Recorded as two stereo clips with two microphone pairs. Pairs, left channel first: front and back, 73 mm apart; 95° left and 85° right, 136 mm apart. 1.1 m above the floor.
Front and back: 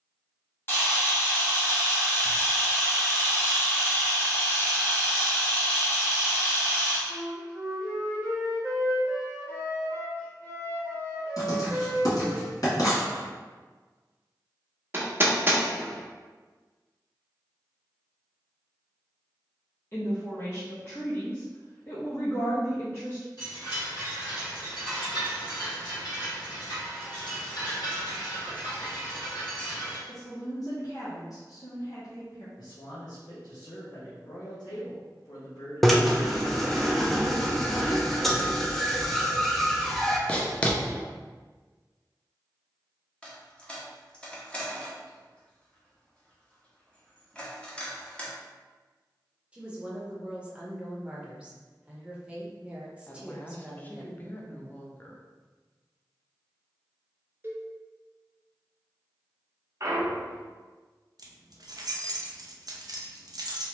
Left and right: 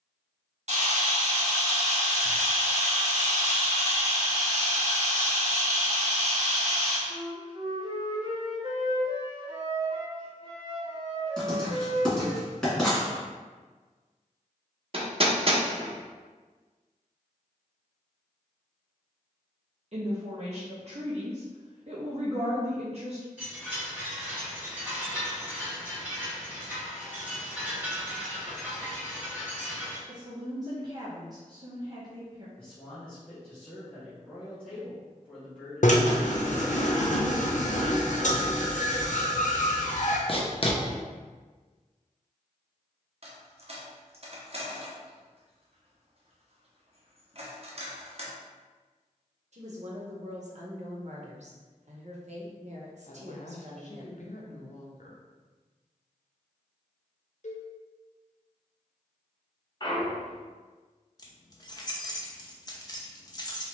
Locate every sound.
0.7 s a camera shutter: 55° right, 1.1 m
7.1 s a flute: 50° right, 1.0 m
11.4 s writing: 10° left, 1.7 m
14.9 s hammering: 125° right, 0.7 m
19.9 s a woman speaking: 55° right, 0.8 m
23.4 s a chime: 5° right, 1.9 m
30.1 s a woman speaking: 30° right, 0.8 m
32.6 s a man speaking: 10° left, 0.8 m
35.8 s a drill: 90° left, 0.5 m
40.3 s writing: 70° left, 0.6 m
43.2 s a dropped coin: 70° right, 0.8 m
49.5 s a woman speaking: 105° right, 0.9 m
53.1 s a woman speaking: 70° left, 0.7 m
57.4 s a cowbell: 125° left, 0.8 m
59.8 s a clunk: 145° left, 0.7 m
61.2 s keys jangling: 155° left, 0.6 m